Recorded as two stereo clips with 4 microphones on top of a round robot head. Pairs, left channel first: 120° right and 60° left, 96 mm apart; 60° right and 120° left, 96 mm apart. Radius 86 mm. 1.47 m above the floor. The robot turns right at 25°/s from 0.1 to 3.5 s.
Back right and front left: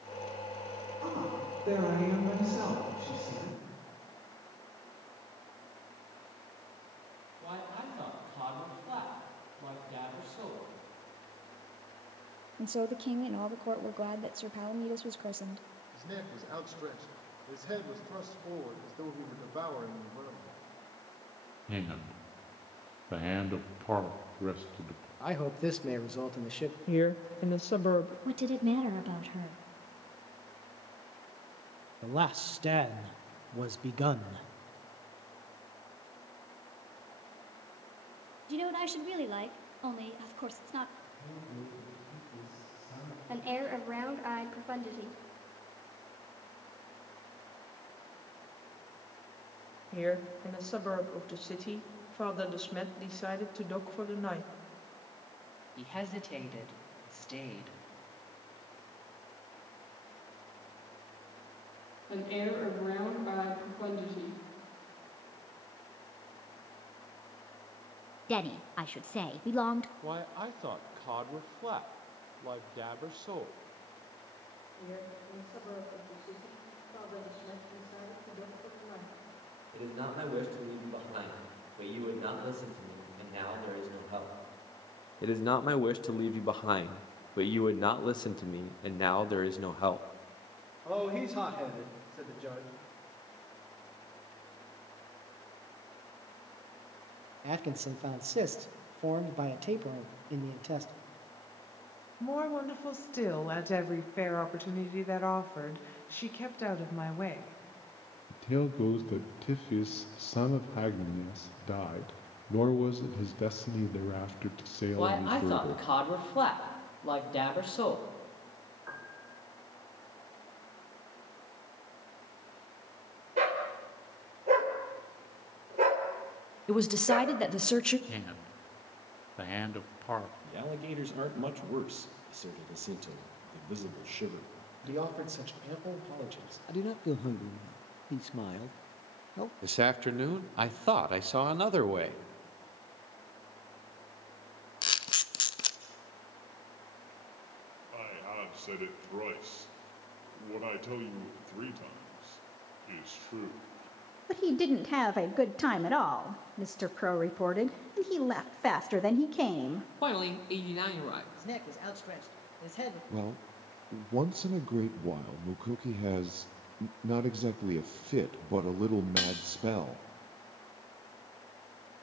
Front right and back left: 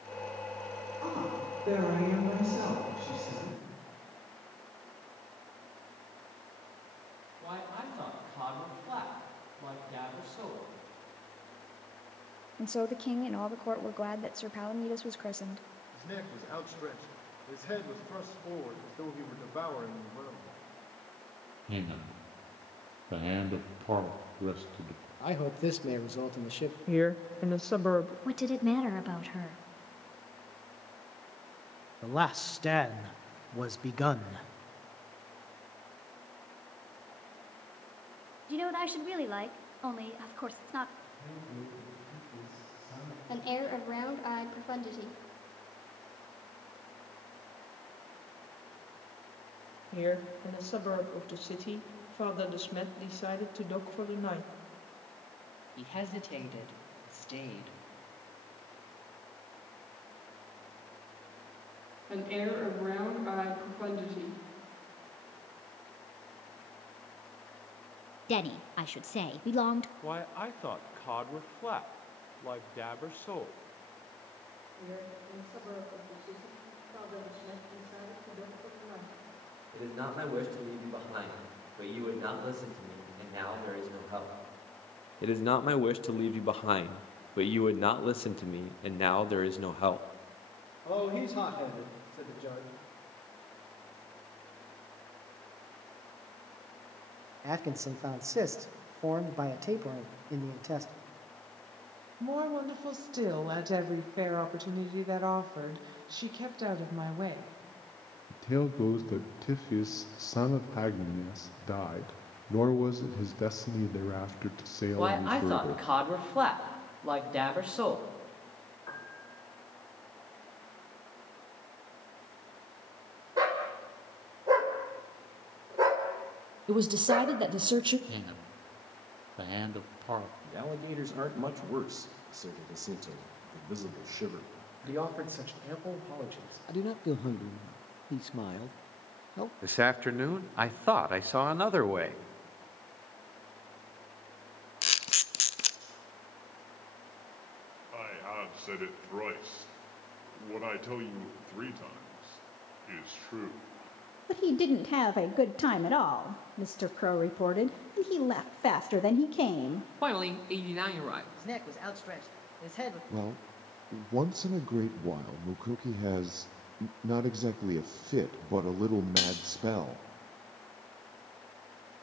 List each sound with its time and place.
1.0 s a woman speaking: 65° left, 5.5 m; by 3.6 s 130° left, 5.5 m
7.4 s a man speaking: 80° left, 9.5 m
12.6 s a woman speaking: 25° left, 0.7 m
15.9 s a man speaking: 10° left, 3 m
21.7 s a man speaking: 135° left, 1.2 m
25.2 s a man speaking: 40° right, 1.4 m
26.9 s a woman speaking: 145° right, 0.6 m
28.2 s a woman speaking: 35° left, 1.6 m
32.0 s a man speaking: 30° left, 0.6 m
38.5 s a woman speaking: 45° left, 1.0 m
41.0 s a man speaking: 135° right, 9 m
43.3 s a woman speaking: 15° right, 2 m
49.9 s a woman speaking: 40° right, 2 m
55.8 s a woman speaking: 35° right, 2.5 m
62.1 s a woman speaking: 160° right, 6 m
68.3 s a woman speaking: 45° right, 0.5 m
70.0 s a man speaking: 10° left, 1.1 m
74.8 s a woman speaking: 175° right, 4.5 m
79.7 s a man speaking: 75° left, 7.5 m
85.2 s a man speaking: 80° right, 0.8 m
90.8 s a man speaking: 30° right, 3 m
97.4 s a man speaking: 60° left, 1.1 m
102.2 s a woman speaking: 170° left, 1.8 m
108.3 s a man speaking: 110° right, 0.9 m
115.0 s a man speaking: 160° right, 2.5 m
118.9 s a piano: 5° right, 3.5 m
123.4 s a dog barking: 70° left, 3 m
126.7 s a woman speaking: 155° left, 1.0 m
128.1 s a man speaking: 165° left, 0.9 m
130.4 s a man speaking: 65° left, 1.8 m
134.8 s a man speaking: 50° left, 2.5 m
136.7 s a man speaking: 95° right, 0.6 m
139.6 s a man speaking: 50° left, 0.9 m
144.8 s a camera shutter: 80° right, 0.6 m
147.9 s a man speaking: 45° left, 2 m
154.3 s a woman speaking: 35° right, 0.6 m
160.0 s a man speaking: 160° right, 1.5 m
161.3 s a man speaking: 140° right, 2.0 m
163.1 s a man speaking: 80° left, 0.5 m
169.2 s dishes clattering: 50° right, 1.2 m